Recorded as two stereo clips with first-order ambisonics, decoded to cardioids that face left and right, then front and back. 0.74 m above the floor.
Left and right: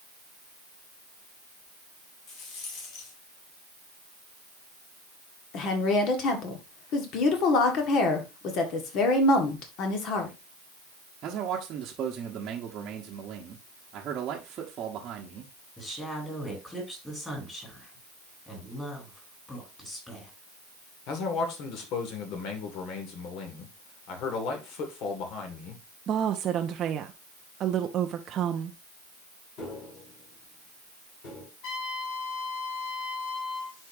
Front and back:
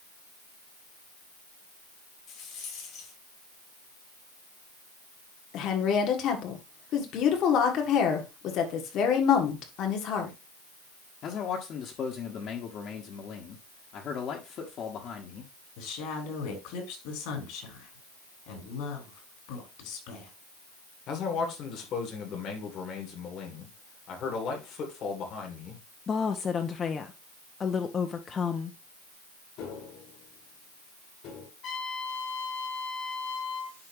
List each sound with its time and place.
2.3 s a rattle: 55° left, 5 m
5.5 s a woman speaking: 45° left, 1.7 m
11.2 s a man speaking: 50° right, 1.1 m
15.8 s a woman speaking: 10° left, 3.5 m
21.1 s a man speaking: 55° left, 2 m
26.1 s a woman speaking: 60° right, 0.5 m
29.6 s tapping: 50° left, 5.5 m
31.6 s a trumpet: 55° left, 2.5 m